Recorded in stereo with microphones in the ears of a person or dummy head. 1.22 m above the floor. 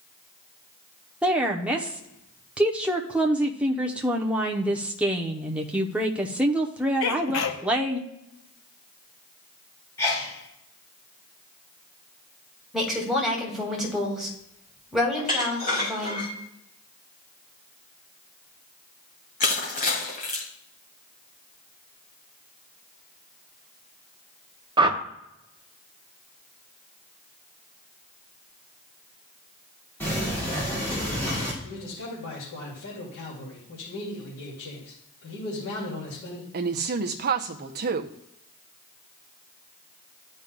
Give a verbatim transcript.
There, miss. Teach your clumsy fingers to unwind this skein, and if you break a single thread, I will play. Mix with one egg and form into balls. Roll in flour and fry them. By a squad of federal cavalry, which immediately gave chase. But he was mounted on a splendid... And as soon as possible, too.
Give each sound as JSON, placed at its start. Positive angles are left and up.
{"t": 1.2, "sound": "a woman speaking", "side_deg": -5, "distance_m": 0.7}
{"t": 7.0, "sound": "a sneeze", "side_deg": 65, "distance_m": 1.0}
{"t": 10.0, "sound": "a sneeze", "side_deg": 15, "distance_m": 2.0}
{"t": 12.7, "sound": "a woman speaking", "side_deg": 0, "distance_m": 2.0}
{"t": 15.2, "sound": "dishes clattering", "side_deg": 35, "distance_m": 3.5}
{"t": 19.4, "sound": "crushing", "side_deg": 45, "distance_m": 2.5}
{"t": 24.8, "sound": "a whoosh", "side_deg": -30, "distance_m": 0.8}
{"t": 30.0, "sound": "a sliding door", "side_deg": 10, "distance_m": 2.0}
{"t": 31.6, "sound": "a man speaking", "side_deg": 75, "distance_m": 2.5}
{"t": 36.5, "sound": "a woman speaking", "side_deg": -45, "distance_m": 0.6}